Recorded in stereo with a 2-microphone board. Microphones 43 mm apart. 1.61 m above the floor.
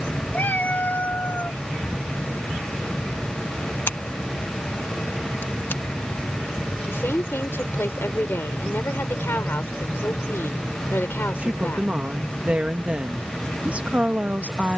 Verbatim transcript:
The same thing took place every day. I never had the cow house, but so clean, where the cows She put back. them on, there and then. Miss Carlisle's eyes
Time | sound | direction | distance
0.3 | a cat meowing | 50° left (ahead or behind) | ?
3.9 | scissors | 60° left (ahead or behind) | ?
6.9 | a woman speaking | 65° left (ahead or behind) | ?
11.4 | a woman speaking | 30° right (ahead or behind) | ?